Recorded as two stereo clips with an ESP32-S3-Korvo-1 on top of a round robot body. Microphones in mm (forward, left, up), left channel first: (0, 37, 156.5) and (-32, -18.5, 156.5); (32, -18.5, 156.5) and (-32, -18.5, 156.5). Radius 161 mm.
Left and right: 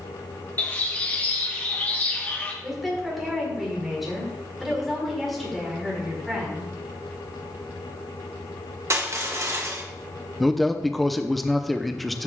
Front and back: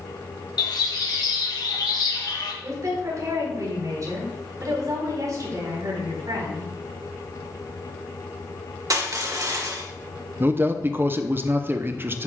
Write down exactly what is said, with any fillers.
We've been preparing for you, Major, but it was only yesterday I heard of your friend. No doubt because it was not their interest to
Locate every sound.
0.6 s a bird: 5° right, 1.5 m
2.6 s a woman speaking: 150° left, 4.5 m
8.9 s crushing: 160° right, 2 m
10.4 s a man speaking: 145° left, 0.9 m